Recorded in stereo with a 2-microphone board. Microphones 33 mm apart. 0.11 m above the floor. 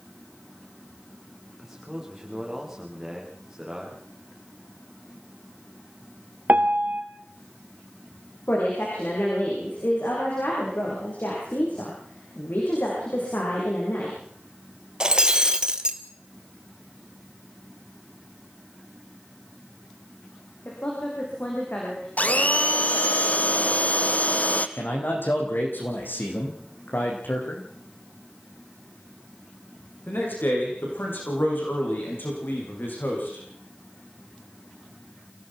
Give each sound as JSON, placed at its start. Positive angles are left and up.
{"t": 1.6, "sound": "a man speaking", "side_deg": -5, "distance_m": 9.0}
{"t": 6.5, "sound": "a piano", "side_deg": -60, "distance_m": 1.7}
{"t": 8.5, "sound": "a woman speaking", "side_deg": 80, "distance_m": 8.5}
{"t": 15.0, "sound": "breaking glass", "side_deg": -20, "distance_m": 1.5}
{"t": 20.6, "sound": "a woman speaking", "side_deg": 60, "distance_m": 7.5}
{"t": 22.2, "sound": "a blender", "side_deg": 50, "distance_m": 1.3}
{"t": 24.8, "sound": "a man speaking", "side_deg": 75, "distance_m": 6.5}
{"t": 30.1, "sound": "a man speaking", "side_deg": 80, "distance_m": 8.5}